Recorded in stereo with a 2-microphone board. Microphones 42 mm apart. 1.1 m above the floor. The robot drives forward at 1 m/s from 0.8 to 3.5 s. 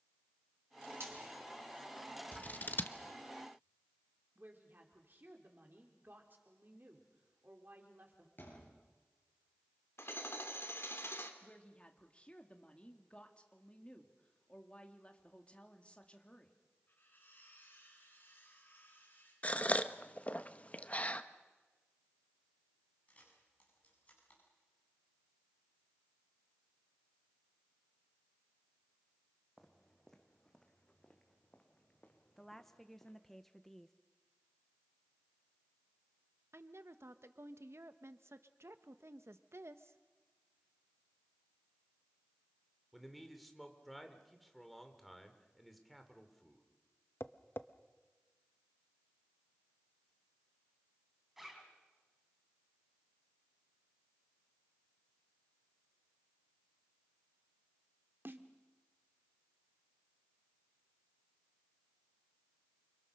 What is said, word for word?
Where he had procured the money, Gott only knew, or why he left the Where he had procured the money, Gott only knew, or why he left the hotel in such a hurry. The last figures on the page were these. I never thought that going to Europe meant such dreadful things as this. When the meat is smoke dried, it keeps for a long time and is capital food.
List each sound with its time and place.
1.0 s frying: 65° right (ahead or behind), 6 m
2.3 s scissors: 35° left (ahead or behind), 1.4 m; by 3.0 s 60° left (ahead or behind), 0.9 m
4.3 s a woman speaking: 50° right (ahead or behind), 3.5 m
8.4 s a thud: 45° left (ahead or behind), 9.5 m
10.0 s hammering: 70° left (ahead or behind), 2 m
11.4 s a woman speaking: 25° left (ahead or behind), 2.5 m
16.9 s cutlery clinking: 45° left (ahead or behind), 8 m
19.4 s a gasp: 35° left (ahead or behind), 0.9 m
23.1 s a camera shutter: 30° left (ahead or behind), 8.5 m
29.6 s footsteps: centre (ahead or behind), 2.5 m; by 33.2 s 40° left (ahead or behind), 4 m
32.4 s a woman speaking: 5° left (ahead or behind), 0.9 m
36.5 s a woman speaking: 80° right, 0.9 m
42.9 s a man speaking: centre (ahead or behind), 3 m
47.2 s tapping: 60° left (ahead or behind), 0.8 m
51.4 s a zipper: 5° right (ahead or behind), 3.5 m
58.2 s a snare drum: 50° right (ahead or behind), 1.3 m